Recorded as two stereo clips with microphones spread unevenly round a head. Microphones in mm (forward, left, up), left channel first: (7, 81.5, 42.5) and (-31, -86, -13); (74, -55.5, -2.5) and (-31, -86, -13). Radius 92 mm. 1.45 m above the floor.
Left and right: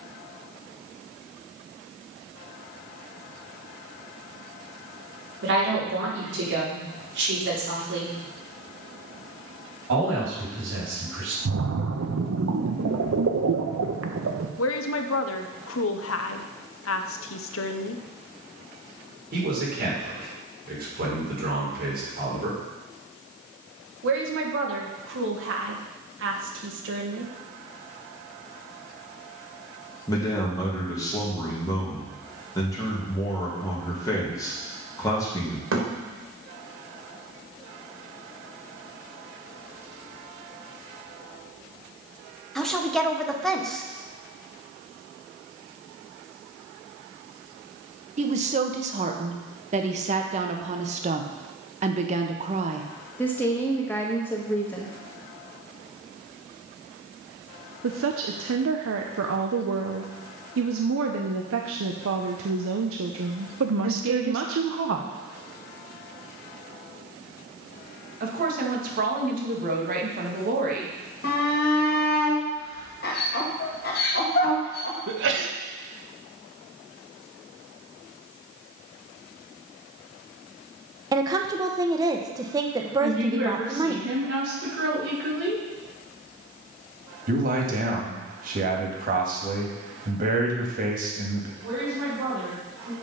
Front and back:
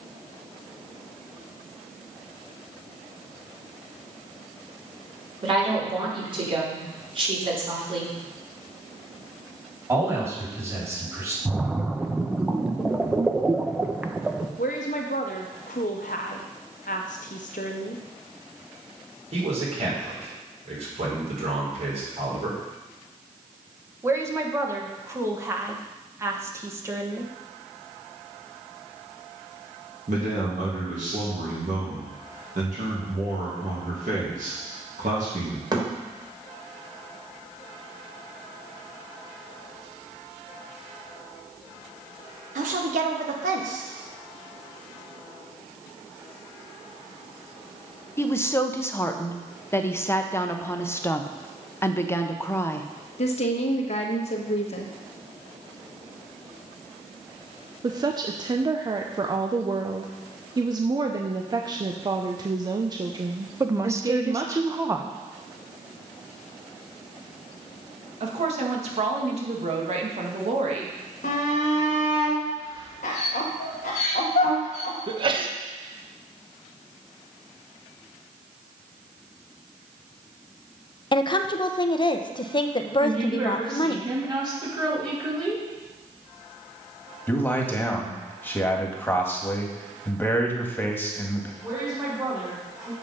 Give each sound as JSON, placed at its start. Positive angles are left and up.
{"t": 5.4, "sound": "a woman speaking", "azimuth_deg": -125, "distance_m": 4.0}
{"t": 9.9, "sound": "a man speaking", "azimuth_deg": -100, "distance_m": 4.0}
{"t": 11.4, "sound": "a splash", "azimuth_deg": -80, "distance_m": 0.8}
{"t": 14.6, "sound": "a woman speaking", "azimuth_deg": 55, "distance_m": 0.8}
{"t": 19.3, "sound": "a man speaking", "azimuth_deg": -145, "distance_m": 4.5}
{"t": 24.0, "sound": "a woman speaking", "azimuth_deg": -100, "distance_m": 1.6}
{"t": 30.1, "sound": "a man speaking", "azimuth_deg": 150, "distance_m": 2.0}
{"t": 35.7, "sound": "a thud", "azimuth_deg": -115, "distance_m": 2.5}
{"t": 42.5, "sound": "a woman speaking", "azimuth_deg": 170, "distance_m": 1.2}
{"t": 48.2, "sound": "a woman speaking", "azimuth_deg": -55, "distance_m": 1.0}
{"t": 53.2, "sound": "a woman speaking", "azimuth_deg": 0, "distance_m": 1.3}
{"t": 57.8, "sound": "a woman speaking", "azimuth_deg": -110, "distance_m": 0.7}
{"t": 63.6, "sound": "a woman speaking", "azimuth_deg": -100, "distance_m": 1.0}
{"t": 68.2, "sound": "a woman speaking", "azimuth_deg": -145, "distance_m": 1.8}
{"t": 71.2, "sound": "a shout", "azimuth_deg": 40, "distance_m": 1.9}
{"t": 75.1, "sound": "a sneeze", "azimuth_deg": -120, "distance_m": 1.2}
{"t": 81.1, "sound": "a woman speaking", "azimuth_deg": -25, "distance_m": 0.9}
{"t": 83.0, "sound": "a woman speaking", "azimuth_deg": -115, "distance_m": 3.0}
{"t": 87.3, "sound": "a man speaking", "azimuth_deg": -55, "distance_m": 1.8}
{"t": 91.6, "sound": "a woman speaking", "azimuth_deg": -105, "distance_m": 3.5}